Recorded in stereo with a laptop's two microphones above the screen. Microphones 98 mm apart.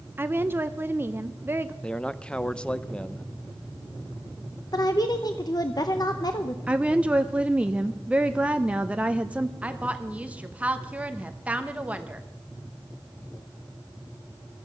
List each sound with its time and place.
0.2 s a woman speaking: 25° right (ahead or behind), 0.6 m
1.8 s a man speaking: 10° left (ahead or behind), 0.6 m
4.7 s a woman speaking: 45° left (ahead or behind), 0.8 m
6.7 s a woman speaking: 15° right (ahead or behind), 0.6 m
9.6 s a woman speaking: 15° right (ahead or behind), 0.9 m